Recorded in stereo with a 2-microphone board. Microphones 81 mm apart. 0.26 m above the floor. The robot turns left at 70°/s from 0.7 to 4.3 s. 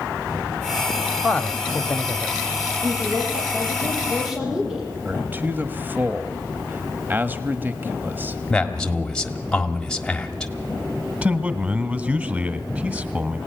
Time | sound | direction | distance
1.2 | a man speaking | 20° left (ahead or behind) | 1.3 m
2.8 | a woman speaking | 70° right | 8.5 m
5.0 | a man speaking | 25° right (ahead or behind) | 1.0 m
8.5 | a man speaking | 10° left (ahead or behind) | 1.7 m
11.2 | a man speaking | 20° right (ahead or behind) | 1.6 m